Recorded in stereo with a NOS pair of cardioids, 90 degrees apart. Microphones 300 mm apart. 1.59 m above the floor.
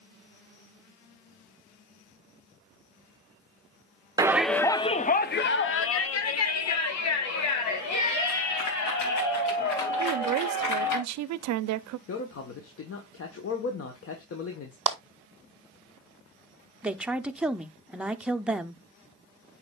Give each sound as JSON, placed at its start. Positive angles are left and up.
{"t": 4.2, "sound": "a shout", "azimuth_deg": -10, "distance_m": 0.7}
{"t": 10.0, "sound": "a woman speaking", "azimuth_deg": -70, "distance_m": 0.5}
{"t": 12.1, "sound": "a man speaking", "azimuth_deg": 50, "distance_m": 1.2}
{"t": 14.9, "sound": "a clap", "azimuth_deg": -20, "distance_m": 1.1}
{"t": 16.8, "sound": "a woman speaking", "azimuth_deg": -5, "distance_m": 0.6}